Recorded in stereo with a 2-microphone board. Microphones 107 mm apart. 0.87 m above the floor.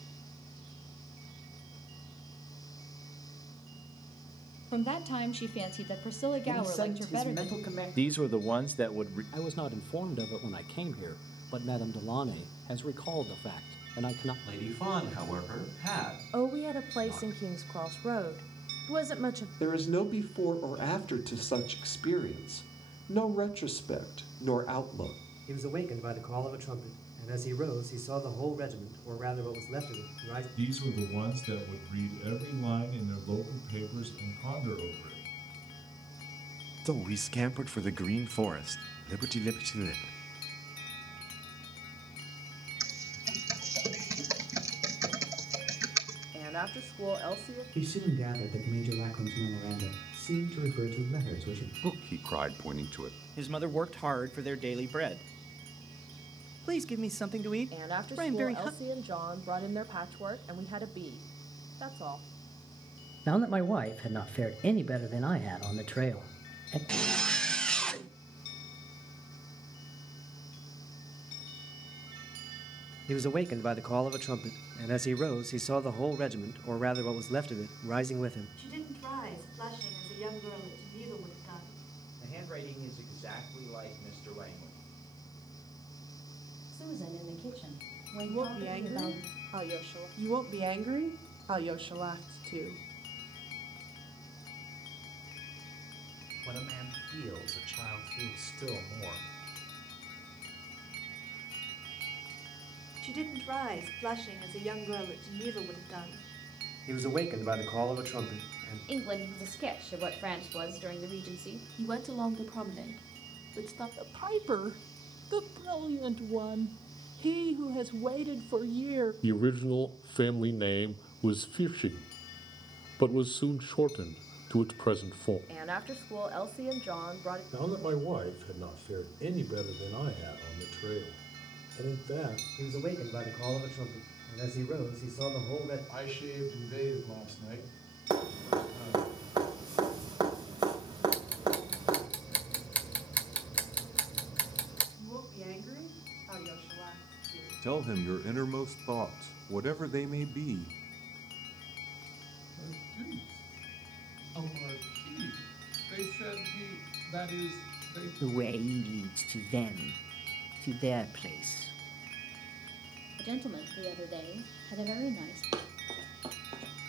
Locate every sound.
4.7 s a woman speaking: 70° left (ahead or behind), 1.0 m
6.5 s a man speaking: 35° left (ahead or behind), 1.8 m
8.0 s a man speaking: 15° left (ahead or behind), 0.6 m
9.3 s a man speaking: 50° left (ahead or behind), 0.7 m
14.4 s a man speaking: 10° left (ahead or behind), 6.5 m
16.3 s a woman speaking: 35° right (ahead or behind), 0.9 m
19.6 s a man speaking: 60° left (ahead or behind), 1.5 m
25.5 s a man speaking: 25° right (ahead or behind), 2.5 m
30.6 s a man speaking: 65° right (ahead or behind), 4 m
36.9 s a man speaking: centre (ahead or behind), 0.6 m
42.8 s typing on a keyboard: 30° right (ahead or behind), 1.2 m
46.3 s a woman speaking: 25° right (ahead or behind), 1.6 m
47.8 s a man speaking: 70° right (ahead or behind), 3.5 m
51.8 s a man speaking: 15° right (ahead or behind), 0.7 m
53.4 s a man speaking: centre (ahead or behind), 0.6 m
57.7 s a woman speaking: 50° right (ahead or behind), 1.1 m
63.3 s a man speaking: 10° left (ahead or behind), 0.8 m
66.9 s a zipper: 10° left (ahead or behind), 0.8 m
73.1 s a man speaking: 5° left (ahead or behind), 0.7 m
78.6 s a woman speaking: 15° left (ahead or behind), 7.5 m
82.2 s a man speaking: 15° left (ahead or behind), 4 m
86.7 s a woman speaking: 5° left (ahead or behind), 5.5 m
88.2 s a woman speaking: 65° right (ahead or behind), 1.3 m
90.2 s a woman speaking: 55° right (ahead or behind), 1.3 m
96.5 s a man speaking: 5° right (ahead or behind), 3.5 m
103.0 s a woman speaking: 5° right (ahead or behind), 2.5 m
106.9 s a man speaking: 20° right (ahead or behind), 2.0 m
108.9 s a woman speaking: 10° right (ahead or behind), 1.8 m
111.8 s a woman speaking: 5° left (ahead or behind), 2.0 m
114.0 s a woman speaking: 50° right (ahead or behind), 0.8 m
119.2 s a man speaking: 45° left (ahead or behind), 0.6 m
125.5 s a woman speaking: 15° right (ahead or behind), 1.4 m
127.5 s a man speaking: 80° right, 2 m
132.6 s a man speaking: centre (ahead or behind), 2.5 m
135.9 s a man speaking: 15° left (ahead or behind), 7 m
138.1 s dripping: 40° right (ahead or behind), 4 m
141.1 s ticking: 15° left (ahead or behind), 1.8 m
145.0 s a woman speaking: centre (ahead or behind), 5.5 m
147.6 s a man speaking: 30° right (ahead or behind), 0.9 m
152.6 s a woman speaking: 10° left (ahead or behind), 5 m
158.2 s a man speaking: 15° left (ahead or behind), 0.6 m
163.2 s a woman speaking: 65° right (ahead or behind), 1.6 m
165.5 s running footsteps: 35° right (ahead or behind), 1.5 m; by 166.7 s 60° right (ahead or behind), 1.6 m